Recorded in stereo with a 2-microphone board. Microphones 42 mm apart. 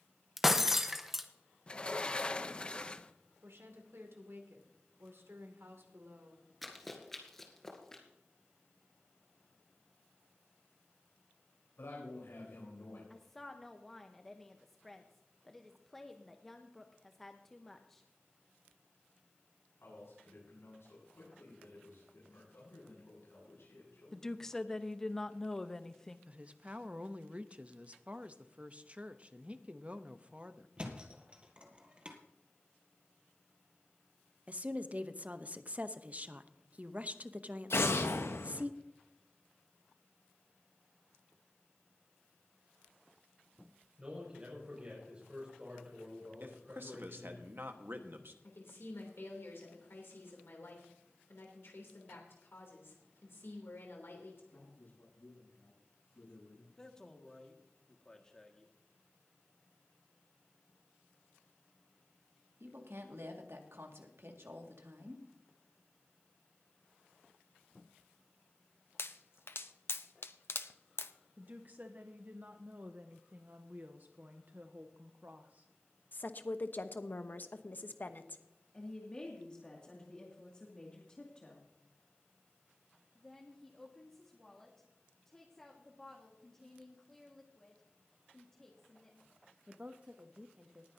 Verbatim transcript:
For Chanticleer to wake it, or stirring house below. But I won't have him annoyed. I saw no wine at any of the spreads, but it is plain that young Brooke has had too much. How else could it be known so quickly that it was in Northumberland Hotel which he had chosen? The Duke said that he did not know of anything. But his power only reaches as far as the first church, and he can go no farther. As soon as David saw the success of his shot, he rushed to the giant's seat. No one can ever forget his first guard tour. If Chrysippus had not written them, I can see my failures and the crises of my life, and I can trace them back to causes and see wherein a lightly. That's all right, replied Shaggy. People can't live at that concert pitch all the time. The Duke said that he did not know of anything on wheels going to Holcombe Cross. Such were the gentle murmurs of Missus Bennet. And he had made these bets under the influence of Major Tiptoe. Then he opens his wallet, takes out the bottle containing clear liquid, and takes a nip. They both took a deep interest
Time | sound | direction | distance
0.4 | breaking glass | 5° right (ahead or behind) | 0.9 m
1.7 | a sliding door | 25° left (ahead or behind) | 0.6 m
3.4 | a woman speaking | 80° right | 2.5 m
6.6 | running footsteps | centre (ahead or behind) | 1.7 m
11.8 | a man speaking | 85° left | 4 m
13.1 | a woman speaking | 5° left (ahead or behind) | 0.8 m
19.8 | a man speaking | 85° left | 7 m
24.1 | a woman speaking | 10° left (ahead or behind) | 0.8 m
26.3 | a woman speaking | 30° right (ahead or behind) | 0.7 m
30.8 | a thud | 25° right (ahead or behind) | 1.8 m
34.5 | a woman speaking | 35° right (ahead or behind) | 0.7 m
37.7 | an explosion | 75° left (ahead or behind) | 0.9 m
44.0 | a man speaking | 30° right (ahead or behind) | 5.5 m
46.4 | a man speaking | 60° right (ahead or behind) | 1.3 m
48.4 | a woman speaking | 70° left (ahead or behind) | 3 m
54.5 | a man speaking | 50° left (ahead or behind) | 8 m
56.8 | a man speaking | 15° left (ahead or behind) | 1.8 m
62.6 | a woman speaking | 75° right (ahead or behind) | 2.0 m
69.0 | a pop | 65° left (ahead or behind) | 0.6 m
71.4 | a woman speaking | 45° right (ahead or behind) | 0.8 m
76.1 | a woman speaking | 45° left (ahead or behind) | 0.9 m
78.7 | a woman speaking | 20° left (ahead or behind) | 2 m
83.2 | a woman speaking | 15° left (ahead or behind) | 1.6 m
89.7 | a woman speaking | 35° right (ahead or behind) | 0.6 m